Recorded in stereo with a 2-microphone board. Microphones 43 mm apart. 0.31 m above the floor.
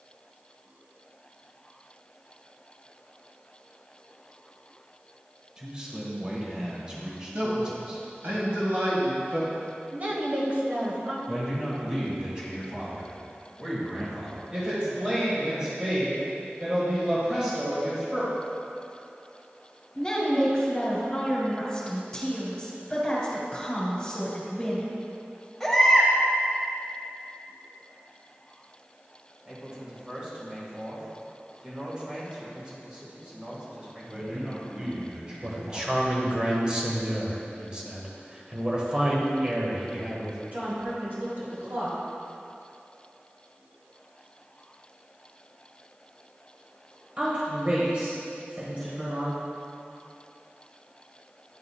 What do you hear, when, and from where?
5.6 s a man speaking: 20° right (ahead or behind), 1.1 m
7.3 s a man speaking: 50° right (ahead or behind), 1.9 m
9.9 s a woman speaking: 35° right (ahead or behind), 1.0 m
11.3 s a man speaking: 20° right (ahead or behind), 1.8 m
14.5 s a woman speaking: 30° right (ahead or behind), 1.3 m
19.9 s a woman speaking: 15° left (ahead or behind), 1.7 m
25.6 s a baby crying: 5° left (ahead or behind), 1.2 m
29.4 s a man speaking: 20° right (ahead or behind), 1.6 m
34.1 s a man speaking: 20° right (ahead or behind), 1.4 m
35.4 s a man speaking: 20° right (ahead or behind), 0.9 m
40.5 s a woman speaking: 50° right (ahead or behind), 1.8 m
47.2 s a woman speaking: 35° right (ahead or behind), 1.1 m